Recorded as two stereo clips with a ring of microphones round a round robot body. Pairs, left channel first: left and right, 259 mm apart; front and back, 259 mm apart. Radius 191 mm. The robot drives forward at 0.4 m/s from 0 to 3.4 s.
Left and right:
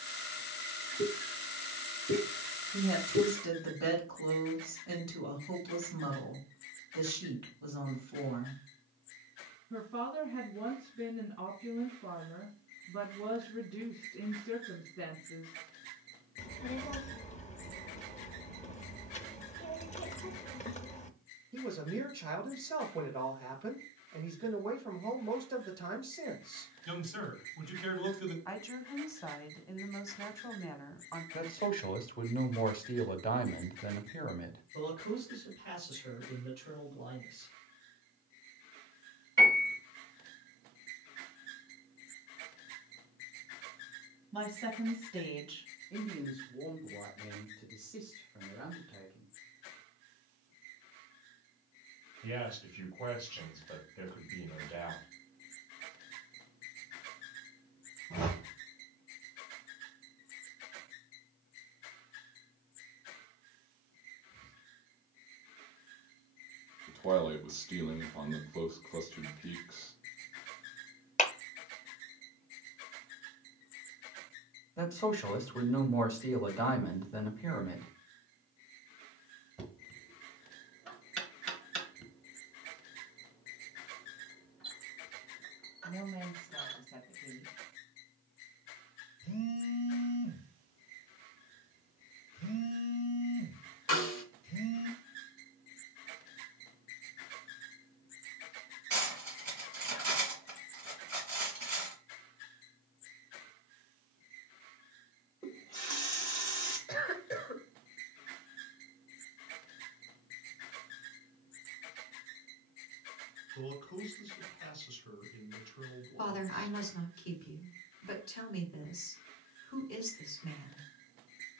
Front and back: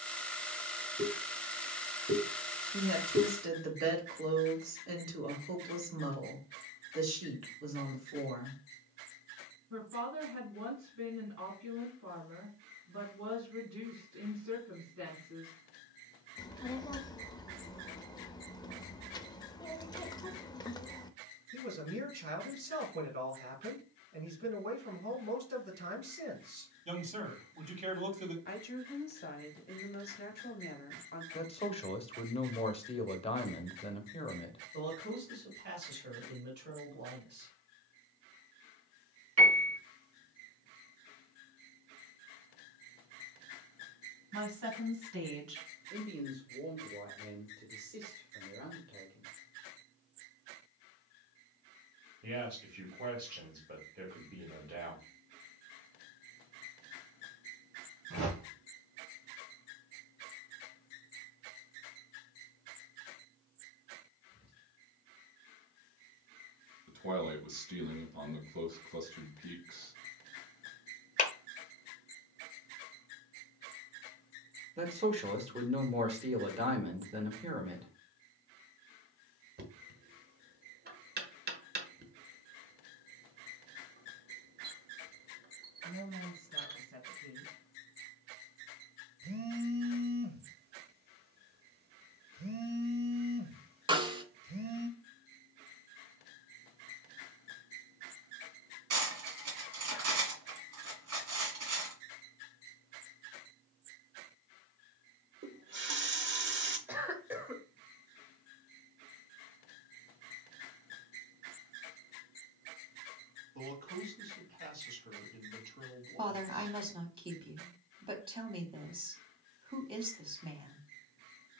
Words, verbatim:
He had twisted the bedclothes into a hopeless muddle. The sheet was on the floor. Her father had once been an opulent farmer, but was reduced in circumstances. What about He was a mere child himself when it all happened, and he's been away from home most of the time since. Young sir, would you care to look through the... I drew him aside in the most natural manner on... That socialist would no more steal a diamond than a pyramid. The Lacustre surpasses her in maternal blindness. My second stage. Indians warned the white men to desist from their undertaking. He asked a few questions, but there could be no doubt. The twilight was stealing upon the close-clustered peaks. That socialist would no more steal a diamond than a pyramid. No man stopped us at the gate. The Lacustre surpasses her in maternal blindness. Father, I must not keep you, but tell me this. Who is this man?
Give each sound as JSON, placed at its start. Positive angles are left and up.
{"t": 1.0, "sound": "a pop", "azimuth_deg": 120, "distance_m": 2.0}
{"t": 2.7, "sound": "a woman speaking", "azimuth_deg": 165, "distance_m": 3.0}
{"t": 9.7, "sound": "a woman speaking", "azimuth_deg": -175, "distance_m": 3.5}
{"t": 16.4, "sound": "a child speaking", "azimuth_deg": 60, "distance_m": 0.7}
{"t": 21.5, "sound": "a man speaking", "azimuth_deg": -150, "distance_m": 1.8}
{"t": 26.9, "sound": "a man speaking", "azimuth_deg": 125, "distance_m": 2.5}
{"t": 28.4, "sound": "a woman speaking", "azimuth_deg": 20, "distance_m": 1.2}
{"t": 31.3, "sound": "a man speaking", "azimuth_deg": 55, "distance_m": 1.1}
{"t": 34.7, "sound": "a man speaking", "azimuth_deg": 145, "distance_m": 2.5}
{"t": 39.4, "sound": "a piano", "azimuth_deg": 170, "distance_m": 3.5}
{"t": 44.3, "sound": "a woman speaking", "azimuth_deg": -160, "distance_m": 2.5}
{"t": 45.9, "sound": "a man speaking", "azimuth_deg": -175, "distance_m": 1.3}
{"t": 52.2, "sound": "a man speaking", "azimuth_deg": 155, "distance_m": 1.9}
{"t": 58.1, "sound": "a whoosh", "azimuth_deg": -160, "distance_m": 3.5}
{"t": 64.3, "sound": "whispering", "azimuth_deg": -155, "distance_m": 1.5}
{"t": 66.9, "sound": "a man speaking", "azimuth_deg": -150, "distance_m": 1.9}
{"t": 71.2, "sound": "a clap", "azimuth_deg": 45, "distance_m": 1.0}
{"t": 74.8, "sound": "a man speaking", "azimuth_deg": 155, "distance_m": 1.3}
{"t": 79.6, "sound": "knocking", "azimuth_deg": 180, "distance_m": 1.1}
{"t": 85.8, "sound": "a woman speaking", "azimuth_deg": -155, "distance_m": 3.0}
{"t": 89.2, "sound": "a phone buzzing", "azimuth_deg": 145, "distance_m": 0.9}
{"t": 93.9, "sound": "a snare drum", "azimuth_deg": 110, "distance_m": 0.9}
{"t": 98.9, "sound": "cutlery clinking", "azimuth_deg": 175, "distance_m": 1.9}
{"t": 105.4, "sound": "a running tap", "azimuth_deg": 165, "distance_m": 1.0}
{"t": 106.9, "sound": "a cough", "azimuth_deg": 100, "distance_m": 1.6}
{"t": 113.5, "sound": "a man speaking", "azimuth_deg": 130, "distance_m": 2.5}
{"t": 116.2, "sound": "a woman speaking", "azimuth_deg": 110, "distance_m": 2.0}